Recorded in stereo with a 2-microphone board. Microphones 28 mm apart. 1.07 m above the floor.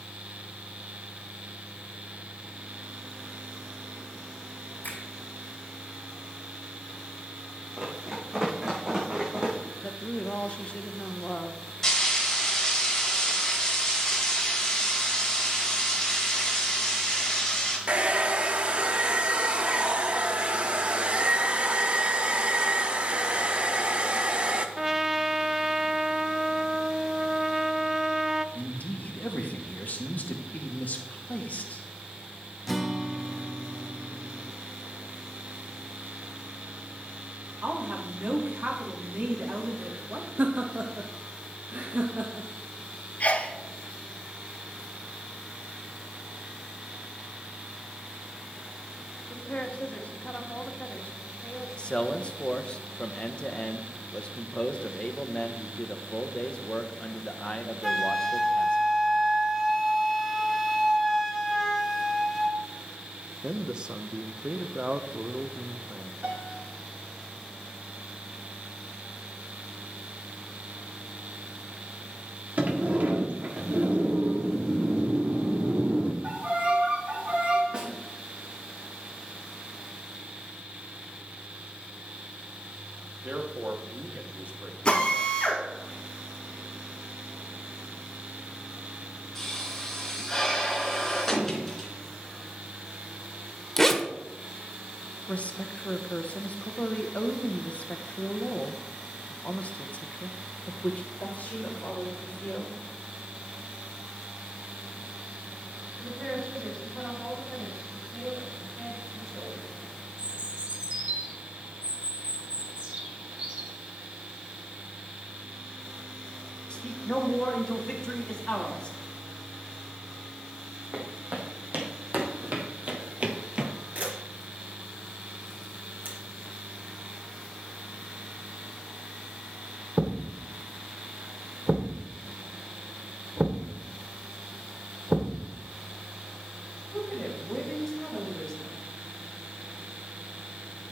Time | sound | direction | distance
4.8 | a finger snap | 75° left (ahead or behind) | 4 m
7.8 | running footsteps | 15° right (ahead or behind) | 5.5 m
9.8 | a woman speaking | 45° left (ahead or behind) | 0.9 m
11.8 | frying | 10° left (ahead or behind) | 4.5 m
17.9 | a hair dryer | 40° right (ahead or behind) | 0.7 m
24.8 | a trumpet | 15° right (ahead or behind) | 0.5 m
28.6 | a man speaking | 65° left (ahead or behind) | 1.6 m
32.7 | a guitar | 5° left (ahead or behind) | 0.6 m
37.6 | a woman speaking | 75° right (ahead or behind) | 2.5 m
40.4 | laughter | 65° right (ahead or behind) | 1.0 m
43.2 | a sneeze | 55° left (ahead or behind) | 1.5 m
49.3 | a woman speaking | 65° left (ahead or behind) | 1.6 m
51.8 | a man speaking | 40° left (ahead or behind) | 0.9 m
57.8 | a flute | centre (ahead or behind) | 1.4 m
63.4 | a man speaking | 30° right (ahead or behind) | 0.7 m
66.2 | a piano | 70° right (ahead or behind) | 1.7 m
72.6 | a sliding door | 65° right (ahead or behind) | 1.5 m
76.2 | a violin | 50° right (ahead or behind) | 3.5 m
77.7 | a snare drum | 40° right (ahead or behind) | 2 m
83.2 | a man speaking | 55° right (ahead or behind) | 1.4 m
84.8 | a drill | 30° left (ahead or behind) | 4.5 m
89.3 | a pop | 10° left (ahead or behind) | 3 m
93.8 | a zipper | 15° left (ahead or behind) | 0.9 m
95.3 | a woman speaking | 50° left (ahead or behind) | 0.9 m
101.2 | a woman speaking | 70° left (ahead or behind) | 3.5 m
106.0 | a woman speaking | 5° left (ahead or behind) | 5 m
110.2 | a bird | 65° right (ahead or behind) | 6 m
116.7 | a man speaking | 35° left (ahead or behind) | 2 m
120.9 | footsteps | 70° right (ahead or behind) | 3 m
124.0 | a camera shutter | 75° right (ahead or behind) | 4 m
130.0 | a thud | 50° right (ahead or behind) | 1.4 m
136.9 | a woman speaking | 10° left (ahead or behind) | 6 m